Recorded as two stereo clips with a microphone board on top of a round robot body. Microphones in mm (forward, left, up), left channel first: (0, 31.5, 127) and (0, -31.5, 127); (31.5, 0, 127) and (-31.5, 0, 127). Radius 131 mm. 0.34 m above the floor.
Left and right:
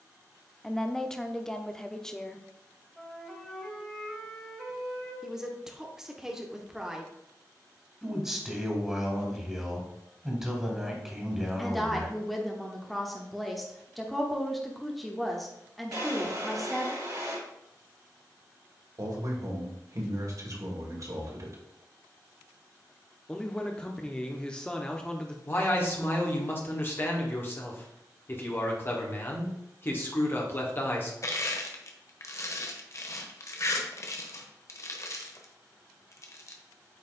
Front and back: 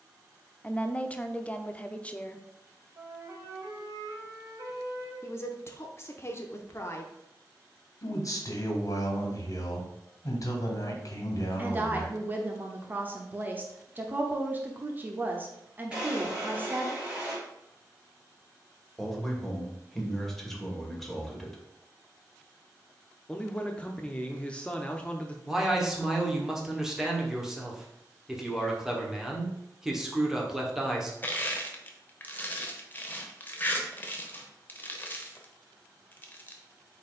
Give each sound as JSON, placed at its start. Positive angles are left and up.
{"t": 0.6, "sound": "a woman speaking", "azimuth_deg": 20, "distance_m": 0.8}
{"t": 3.0, "sound": "a flute", "azimuth_deg": 175, "distance_m": 2.5}
{"t": 5.2, "sound": "a woman speaking", "azimuth_deg": -10, "distance_m": 1.0}
{"t": 8.0, "sound": "a man speaking", "azimuth_deg": -5, "distance_m": 1.8}
{"t": 11.6, "sound": "a woman speaking", "azimuth_deg": 180, "distance_m": 1.3}
{"t": 15.9, "sound": "a drawer", "azimuth_deg": -105, "distance_m": 3.0}
{"t": 19.0, "sound": "a man speaking", "azimuth_deg": -85, "distance_m": 2.0}
{"t": 23.3, "sound": "a man speaking", "azimuth_deg": 40, "distance_m": 0.9}
{"t": 25.4, "sound": "a man speaking", "azimuth_deg": 100, "distance_m": 1.6}
{"t": 31.2, "sound": "crushing", "azimuth_deg": 55, "distance_m": 1.2}